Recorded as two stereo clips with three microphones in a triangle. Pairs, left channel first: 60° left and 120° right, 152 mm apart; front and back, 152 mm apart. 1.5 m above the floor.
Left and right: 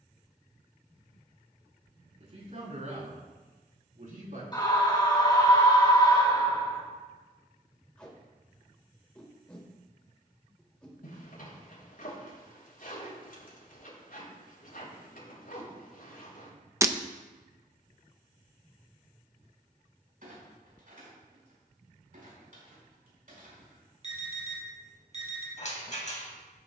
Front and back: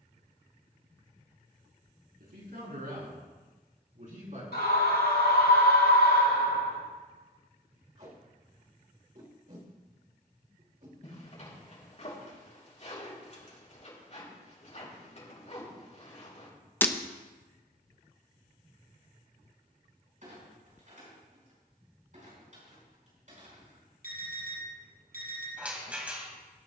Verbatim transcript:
If he found her out, would he by...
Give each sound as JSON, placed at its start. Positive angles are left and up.
{"t": 2.2, "sound": "a man speaking", "azimuth_deg": -165, "distance_m": 4.0}
{"t": 4.5, "sound": "a scream", "azimuth_deg": -5, "distance_m": 3.0}
{"t": 8.0, "sound": "tape being pulled", "azimuth_deg": 140, "distance_m": 3.5}
{"t": 11.0, "sound": "a zipper", "azimuth_deg": 40, "distance_m": 4.5}
{"t": 16.8, "sound": "breaking glass", "azimuth_deg": -65, "distance_m": 0.7}
{"t": 20.2, "sound": "a clunk", "azimuth_deg": -145, "distance_m": 5.5}
{"t": 24.0, "sound": "an alarm", "azimuth_deg": -160, "distance_m": 3.5}
{"t": 25.6, "sound": "a rattle", "azimuth_deg": 100, "distance_m": 2.5}